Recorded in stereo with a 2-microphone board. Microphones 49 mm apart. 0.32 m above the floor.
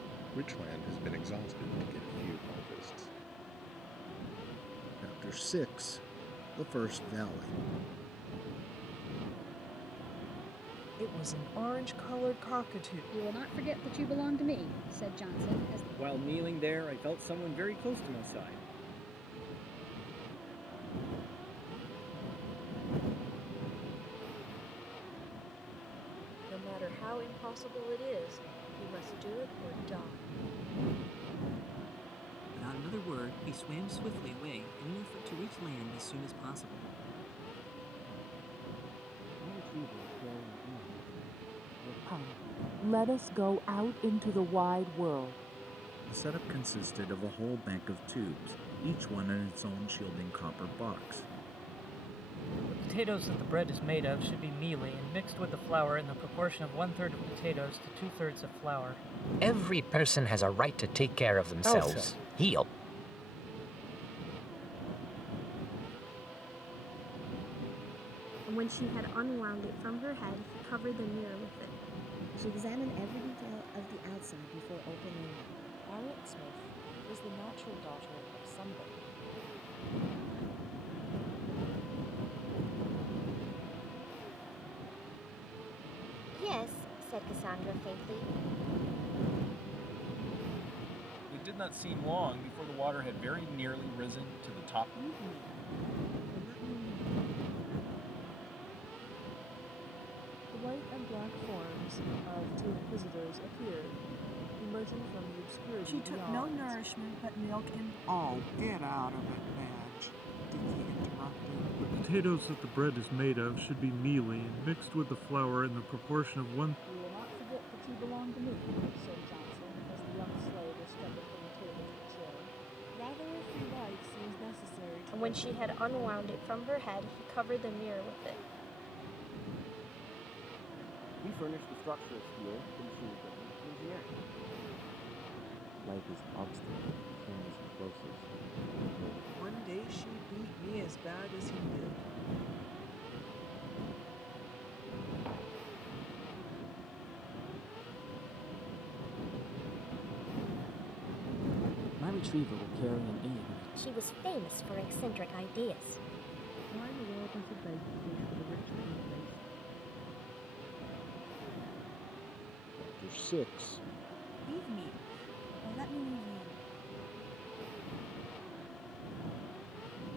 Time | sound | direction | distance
0.3 | a man speaking | 5° right (ahead or behind) | ?
5.0 | a man speaking | centre (ahead or behind) | ?
11.0 | a woman speaking | 5° right (ahead or behind) | ?
13.1 | a woman speaking | 20° right (ahead or behind) | ?
16.0 | a man speaking | 45° right (ahead or behind) | ?
26.5 | a woman speaking | 10° right (ahead or behind) | ?
32.5 | a man speaking | 5° right (ahead or behind) | ?
39.4 | a man speaking | 40° right (ahead or behind) | ?
42.1 | a woman speaking | 50° right (ahead or behind) | ?
46.1 | a man speaking | 60° right (ahead or behind) | ?
52.7 | a man speaking | 30° right (ahead or behind) | ?
59.4 | a man speaking | 20° left (ahead or behind) | ?
61.6 | a man speaking | 5° right (ahead or behind) | ?
68.5 | a woman speaking | 75° right (ahead or behind) | ?
72.4 | a woman speaking | 80° right | ?
75.9 | a woman speaking | 5° left (ahead or behind) | ?
86.3 | a woman speaking | 20° right (ahead or behind) | ?
91.3 | a man speaking | 35° right (ahead or behind) | ?
95.0 | a woman speaking | 10° right (ahead or behind) | ?
100.5 | a woman speaking | 75° right (ahead or behind) | ?
105.8 | a woman speaking | 45° right (ahead or behind) | ?
108.1 | a woman speaking | 65° right (ahead or behind) | ?
111.8 | a man speaking | 45° right (ahead or behind) | ?
116.9 | a woman speaking | 80° right | ?
122.9 | a woman speaking | 5° left (ahead or behind) | ?
125.1 | a woman speaking | 20° right (ahead or behind) | ?
131.2 | a man speaking | 35° right (ahead or behind) | ?
135.9 | a man speaking | 80° right | ?
139.3 | a woman speaking | 5° right (ahead or behind) | ?
145.2 | tapping | 20° right (ahead or behind) | ?
152.0 | a man speaking | 15° right (ahead or behind) | ?
153.8 | a woman speaking | 30° left (ahead or behind) | ?
156.7 | a woman speaking | 35° left (ahead or behind) | ?
162.8 | a man speaking | 25° left (ahead or behind) | ?
164.5 | a woman speaking | 5° right (ahead or behind) | ?